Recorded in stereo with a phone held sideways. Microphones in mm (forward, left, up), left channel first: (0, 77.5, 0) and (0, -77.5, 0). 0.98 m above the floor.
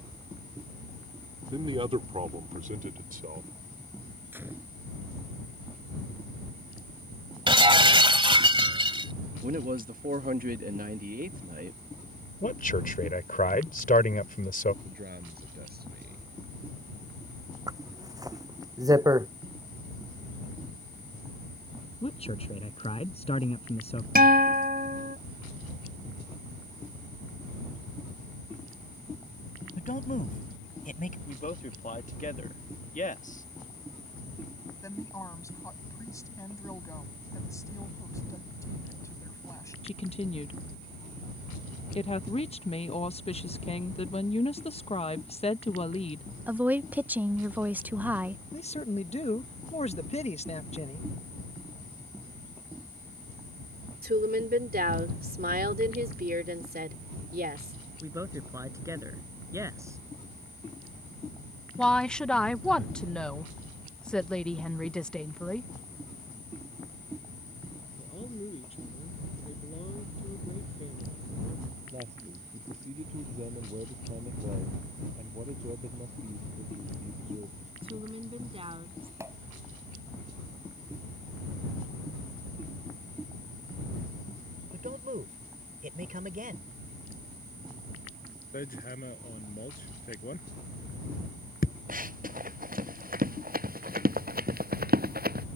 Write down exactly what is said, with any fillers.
Then the other problem presented itself. When it was the four hundred ninety-eighth night... What church rate? I cried, starting up from the sofa. Drums of destiny. Zipper. What church rate? I cried, starting up from the sofa. But don't move. It make We both replied together, yes. Then the arms caught Priest and Drilgo, and the steel post dug deep into their flesh. She continued. It hath reached me, O auspicious king, that when Yunus the scribe said to Walid, avoid pitching your voice too high. They certainly do. More's the pity, snapped Jenny. Suleiman bin Daud smiled in his beard and said, yes. We both replied together, yes. Why should I want to know? Said Lady Henry disdainfully. They all knew each other, they belonged to a great family. Lastly, he proceeded to examine where the planet was, and what its orbit must be for it to be observed. Suleiman bin Daud. But don't move. It may come again. Sledgehammer on mulch. Take one.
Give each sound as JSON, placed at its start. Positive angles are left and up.
{"t": 1.5, "sound": "a man speaking", "side_deg": -30}
{"t": 4.3, "sound": "a gunshot", "side_deg": -15}
{"t": 7.5, "sound": "breaking glass", "side_deg": -35}
{"t": 9.4, "sound": "a man speaking", "side_deg": -65}
{"t": 12.4, "sound": "a man speaking", "side_deg": 60}
{"t": 14.8, "sound": "a man speaking", "side_deg": -85}
{"t": 17.7, "sound": "a zipper", "side_deg": -25}
{"t": 22.0, "sound": "a man speaking", "side_deg": 40}
{"t": 24.1, "sound": "a guitar", "side_deg": -80}
{"t": 29.8, "sound": "a man speaking", "side_deg": 60}
{"t": 31.3, "sound": "a man speaking", "side_deg": 55}
{"t": 34.8, "sound": "a woman speaking", "side_deg": 20}
{"t": 39.8, "sound": "a woman speaking", "side_deg": 40}
{"t": 46.5, "sound": "a woman speaking", "side_deg": -10}
{"t": 48.5, "sound": "a man speaking", "side_deg": 45}
{"t": 54.0, "sound": "a woman speaking", "side_deg": -75}
{"t": 58.0, "sound": "a man speaking", "side_deg": -20}
{"t": 61.8, "sound": "a woman speaking", "side_deg": 5}
{"t": 68.0, "sound": "a woman speaking", "side_deg": 40}
{"t": 71.9, "sound": "a man speaking", "side_deg": -45}
{"t": 77.8, "sound": "a woman speaking", "side_deg": -35}
{"t": 79.2, "sound": "a pop", "side_deg": -20}
{"t": 84.7, "sound": "a man speaking", "side_deg": -60}
{"t": 88.5, "sound": "hammering", "side_deg": 70}
{"t": 91.9, "sound": "running footsteps", "side_deg": -60}